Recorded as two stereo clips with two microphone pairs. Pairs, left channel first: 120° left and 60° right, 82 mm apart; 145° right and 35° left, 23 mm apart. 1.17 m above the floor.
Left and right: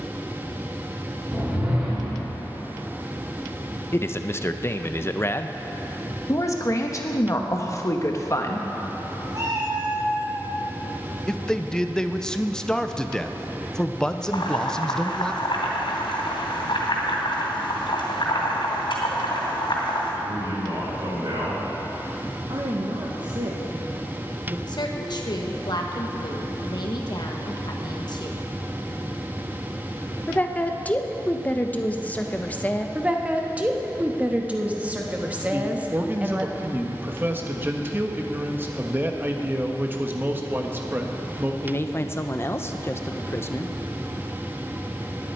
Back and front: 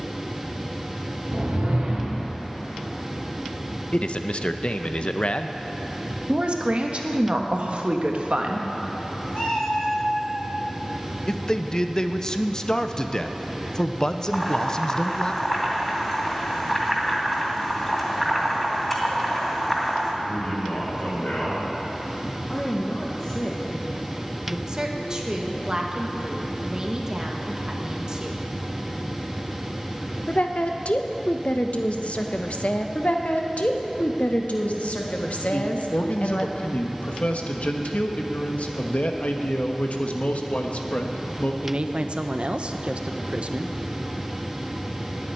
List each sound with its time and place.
1.3 s a whoosh: 5° left, 3.5 m
3.9 s a man speaking: 175° left, 0.6 m
6.3 s a woman speaking: 65° left, 1.4 m
9.3 s a cat meowing: 105° right, 5 m
11.3 s a man speaking: 175° right, 0.6 m
14.3 s boiling: 125° left, 2.5 m
20.2 s a man speaking: 100° right, 5 m
22.5 s a woman speaking: 90° right, 1.3 m
24.7 s a woman speaking: 90° left, 1.5 m
30.3 s a woman speaking: 175° right, 0.9 m
33.0 s a woman speaking: 135° right, 1.4 m
35.5 s a man speaking: 130° right, 1.2 m
41.6 s a woman speaking: 60° left, 0.8 m